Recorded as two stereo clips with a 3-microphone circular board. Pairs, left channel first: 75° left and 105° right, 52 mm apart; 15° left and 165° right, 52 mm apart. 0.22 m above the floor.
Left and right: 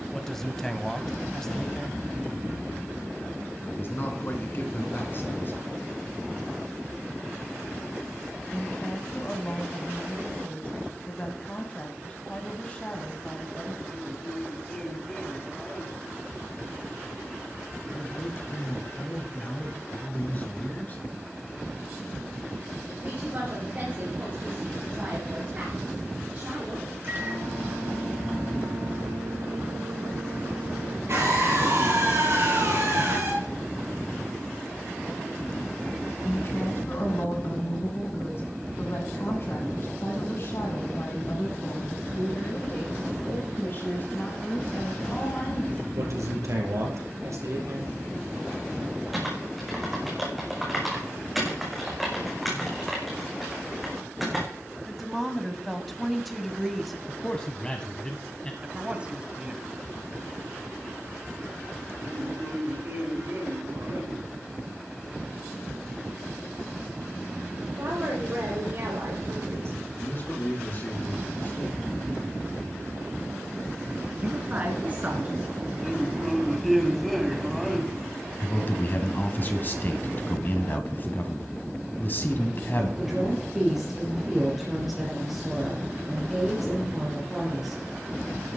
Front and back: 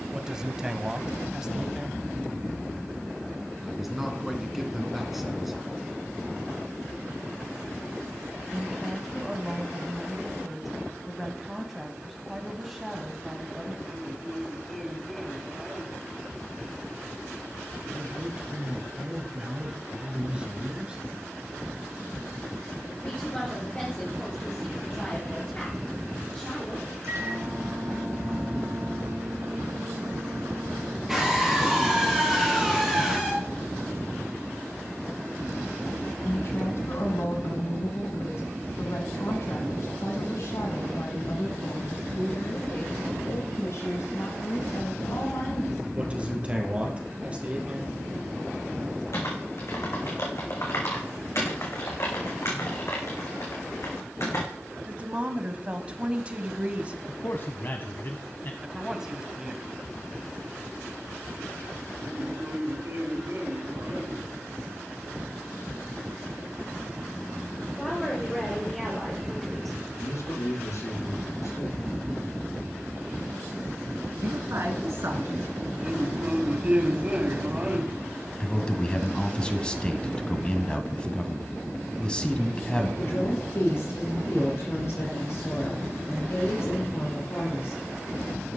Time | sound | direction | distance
0.1 | a man speaking | 140° left | 1.0 m
3.6 | a man speaking | 110° left | 2 m
8.5 | a woman speaking | 110° left | 1.5 m
13.8 | a man speaking | 95° left | 1.0 m
17.9 | a man speaking | 125° left | 3 m
23.0 | a woman speaking | 45° right | 4.5 m
27.0 | a microwave | 145° right | 2.5 m
31.1 | a scream | 80° right | 5.5 m
36.2 | a woman speaking | 40° left | 7.5 m
42.1 | a woman speaking | 25° left | 9 m
46.0 | a man speaking | 100° right | 4.5 m
49.1 | typing on a keyboard | 15° right | 4.5 m
54.9 | a woman speaking | 165° left | 1.4 m
57.1 | a man speaking | 10° left | 1.2 m
58.6 | a man speaking | 110° right | 1.7 m
62.0 | a man speaking | 135° right | 6.5 m
67.8 | a woman speaking | 70° right | 6.5 m
70.0 | a man speaking | 25° left | 6.5 m
74.2 | a man speaking | 160° right | 2.5 m
75.8 | a man speaking | 165° left | 1.0 m
78.4 | a man speaking | 75° left | 1.7 m
83.0 | a woman speaking | 20° right | 4.5 m